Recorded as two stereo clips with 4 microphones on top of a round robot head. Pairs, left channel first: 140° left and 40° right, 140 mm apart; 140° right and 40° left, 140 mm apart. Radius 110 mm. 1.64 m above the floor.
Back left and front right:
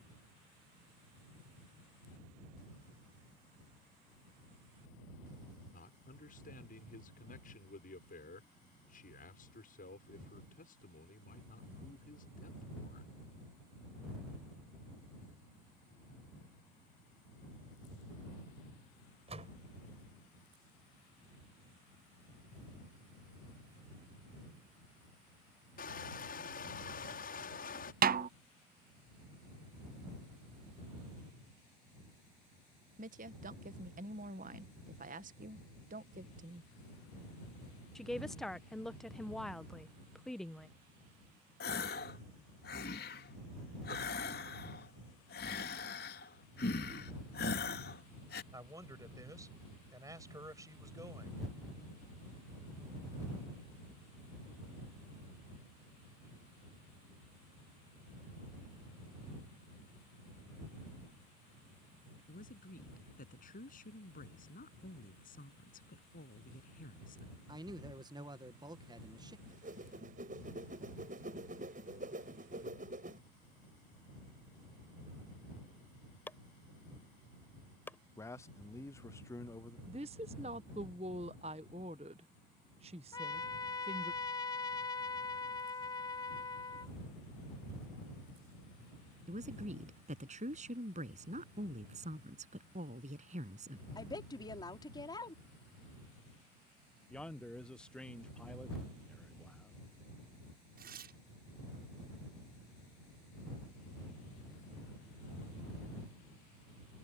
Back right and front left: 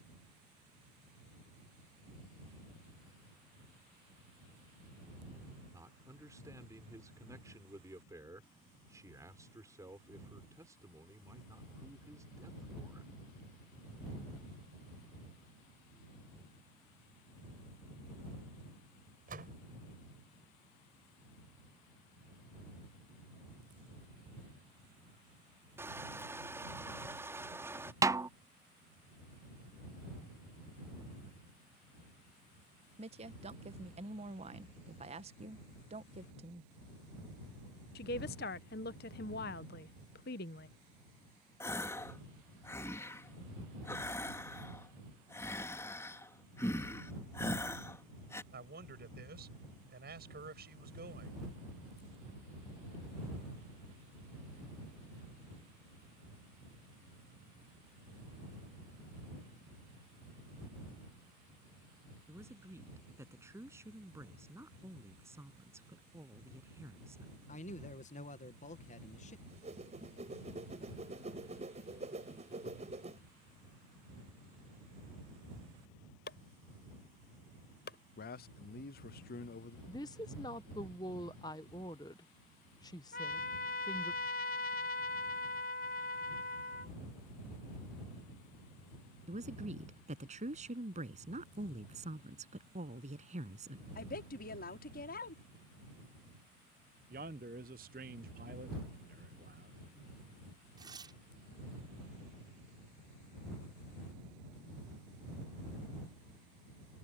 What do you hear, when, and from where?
5.7 s a man speaking: 110° left
19.3 s a door slam: 10° left
25.8 s crushing: 115° left
28.0 s a snare drum: 30° right
33.0 s a woman speaking: 10° right
38.0 s a woman speaking: 135° right
41.6 s a gasp: 150° left
48.5 s a man speaking: 30° left
62.3 s a man speaking: 115° left
67.5 s a man speaking: 100° right
69.5 s a whoosh: 5° right
76.3 s chopping: 145° right
78.2 s a man speaking: 150° right
79.9 s a woman speaking: 80° right
83.1 s a trumpet: 160° right
89.3 s a man speaking: straight ahead
94.0 s a woman speaking: 155° right
97.1 s a man speaking: 55° left
100.8 s tearing paper: 25° right